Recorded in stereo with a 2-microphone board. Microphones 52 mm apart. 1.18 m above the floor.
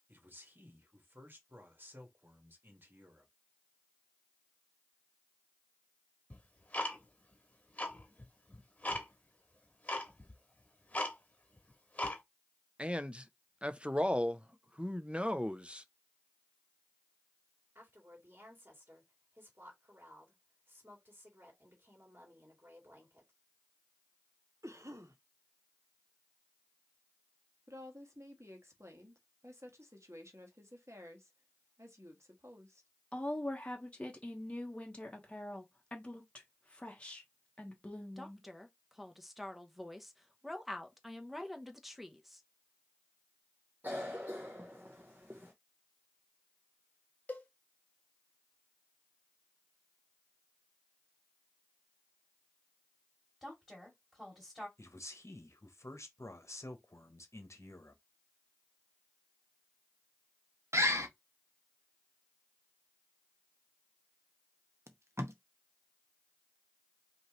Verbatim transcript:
It was he who first brought silkworms into Europe. And, after all, who knows? Afterward, the ancestor, his flock corralled, smoked a cigarette and became a mummy in a gray blanket. But all this may be explained by such a situation of his affairs as you have supposed. All were habited in new winter apparel and looked fresh and blooming. Doctor, called a startled voice, row out, I am right under the trees. Doctor, called a star. It was he who first brought silkworms into Europe.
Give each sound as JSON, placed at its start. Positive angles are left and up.
{"t": 0.1, "sound": "a man speaking", "side_deg": -40, "distance_m": 1.8}
{"t": 6.3, "sound": "ticking", "side_deg": 30, "distance_m": 1.0}
{"t": 12.8, "sound": "a man speaking", "side_deg": -20, "distance_m": 0.5}
{"t": 17.8, "sound": "a woman speaking", "side_deg": -40, "distance_m": 3.0}
{"t": 24.6, "sound": "a cough", "side_deg": -75, "distance_m": 0.8}
{"t": 27.7, "sound": "a woman speaking", "side_deg": -65, "distance_m": 1.6}
{"t": 33.1, "sound": "a woman speaking", "side_deg": 20, "distance_m": 1.2}
{"t": 38.2, "sound": "a woman speaking", "side_deg": -5, "distance_m": 0.8}
{"t": 43.8, "sound": "a cough", "side_deg": -35, "distance_m": 0.8}
{"t": 47.3, "sound": "a cowbell", "side_deg": 30, "distance_m": 0.8}
{"t": 53.4, "sound": "a woman speaking", "side_deg": -5, "distance_m": 3.0}
{"t": 54.8, "sound": "a man speaking", "side_deg": 65, "distance_m": 1.0}
{"t": 60.7, "sound": "a bird", "side_deg": -65, "distance_m": 0.9}
{"t": 64.9, "sound": "tape being pulled", "side_deg": -60, "distance_m": 0.8}